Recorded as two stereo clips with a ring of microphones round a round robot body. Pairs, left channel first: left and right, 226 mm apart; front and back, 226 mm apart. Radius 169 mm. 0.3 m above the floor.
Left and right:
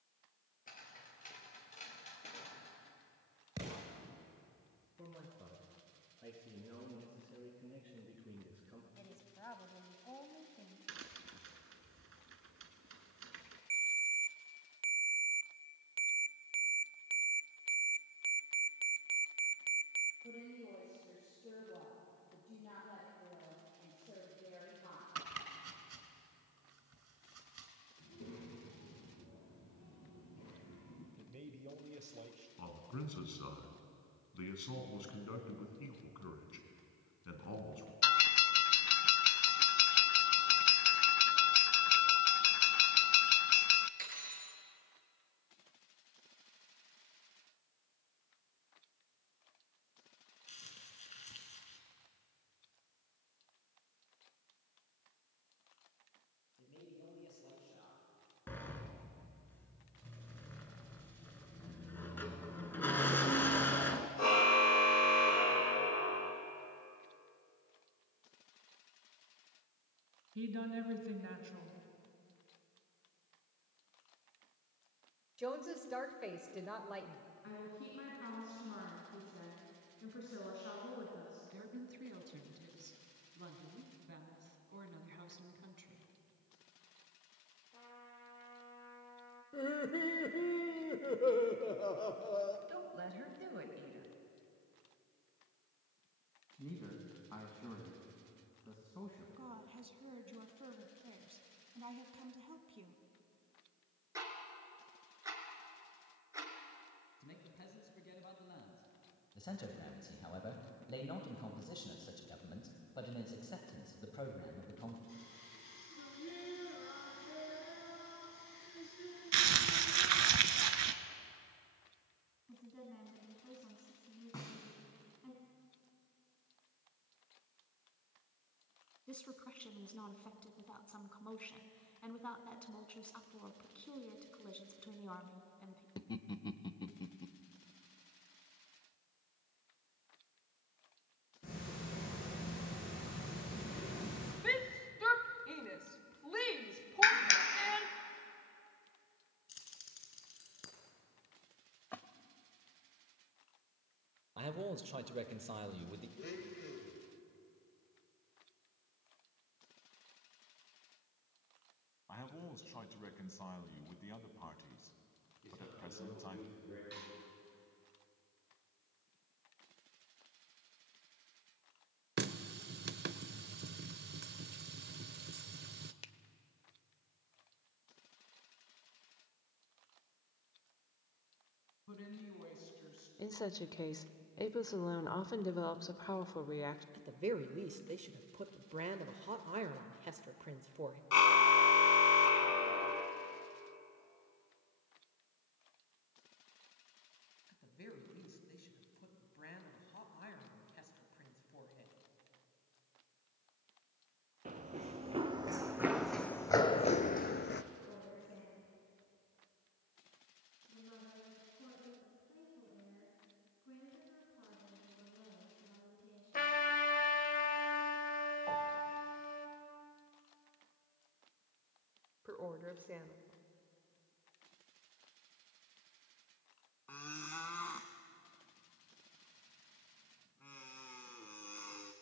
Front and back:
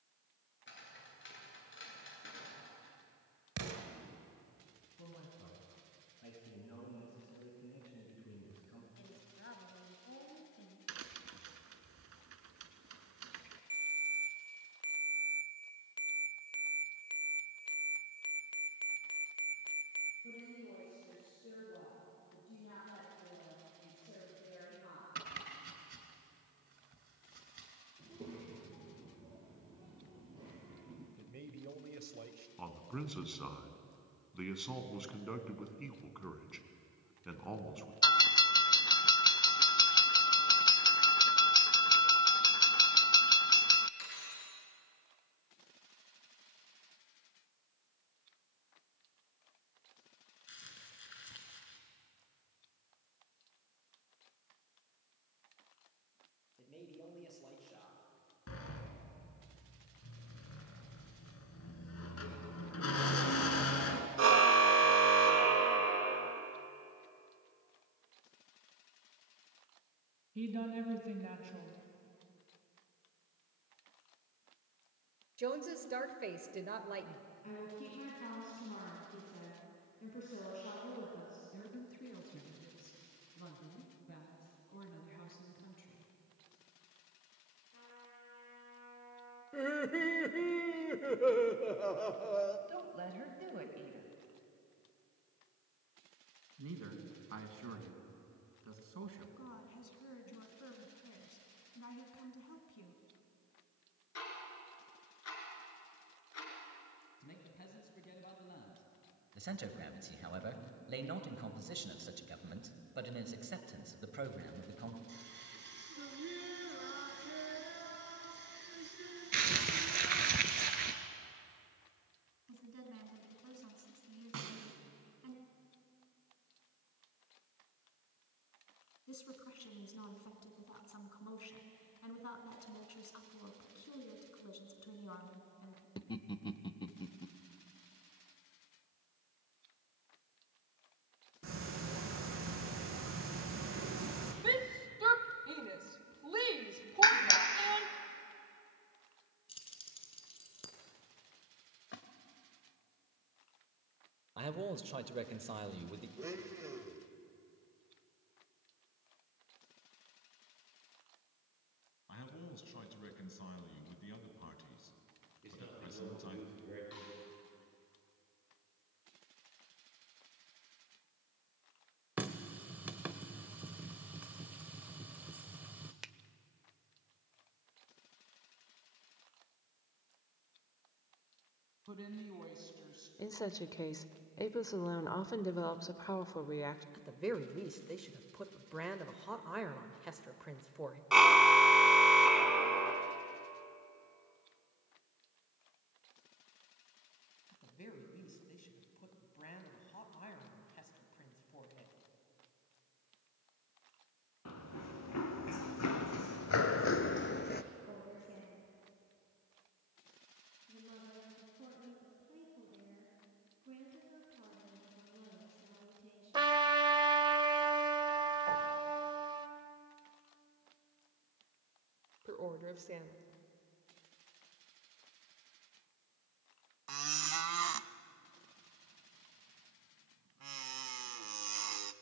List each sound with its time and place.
0.7 s footsteps: 35° left, 8.5 m; by 3.0 s 25° left, 8.5 m
3.6 s an explosion: 170° right, 3.5 m
5.0 s a man speaking: 10° right, 5.5 m
9.0 s a woman speaking: 15° left, 2 m
10.9 s a crack: 140° right, 0.9 m
13.7 s a ringtone: 45° right, 1.0 m
20.2 s a woman speaking: 30° left, 8.5 m
25.1 s chopping: 120° right, 3 m
28.0 s a child speaking: 110° left, 7 m
31.2 s a man speaking: 145° right, 1.4 m
32.6 s a man speaking: 90° left, 3 m
38.0 s a bell: 75° left, 0.5 m
44.0 s cutlery clinking: 35° right, 4 m
50.5 s crumpling: 30° left, 3 m
56.6 s a man speaking: 90° left, 8.5 m
58.5 s a sliding door: 10° left, 2 m
64.2 s a car horn: 155° left, 5.5 m
70.3 s a woman speaking: 120° right, 2.5 m
75.4 s a woman speaking: 175° right, 1.4 m
77.4 s a woman speaking: 55° left, 4.5 m
81.5 s a woman speaking: 55° right, 4 m
87.7 s a trumpet: 20° left, 7 m
89.5 s laughter: 80° left, 1.6 m
92.7 s a woman speaking: 125° right, 2.5 m
96.6 s a man speaking: 170° left, 3.5 m
99.4 s a woman speaking: 25° right, 3 m
104.2 s ticking: 15° right, 4.5 m
107.2 s a man speaking: 45° left, 2.5 m
109.3 s a man speaking: 160° left, 2.5 m
115.1 s singing: 145° left, 3.5 m
119.3 s crumpling: 115° right, 0.8 m
122.5 s a woman speaking: straight behind, 4.5 m
124.3 s a snare drum: 170° left, 2.5 m
129.1 s a woman speaking: 5° left, 3 m
136.0 s laughter: 45° left, 1.0 m
141.4 s ticking: 155° left, 4.5 m
144.4 s a shout: 165° left, 1.5 m
147.0 s a clap: 70° left, 2 m
149.5 s keys jangling: 65° left, 3 m
151.9 s a splash: 10° left, 1.1 m
154.4 s a man speaking: 135° right, 1.1 m
156.2 s a blender: 105° left, 1.9 m
162.1 s a man speaking: 10° left, 2 m
165.4 s a man speaking: 135° left, 8 m
166.9 s a snare drum: 50° right, 4 m
172.2 s a running tap: 100° right, 0.7 m
176.0 s a finger snap: 95° left, 0.8 m
181.9 s a woman speaking: 110° left, 3 m
183.2 s a woman speaking: 45° left, 1.0 m
186.9 s a woman speaking: 95° right, 1.0 m
191.1 s a car horn: 90° left, 2 m
197.5 s a woman speaking: 50° left, 3 m
204.4 s running footsteps: 35° right, 2 m; by 207.6 s 50° left, 1.5 m
207.7 s a woman speaking: 120° left, 8.5 m
210.7 s a woman speaking: 120° left, 4.5 m
216.3 s a trumpet: 120° left, 2.0 m
218.5 s a piano: 150° right, 1.4 m
222.2 s a woman speaking: 165° right, 1.3 m
226.9 s a squeak: 175° left, 0.7 m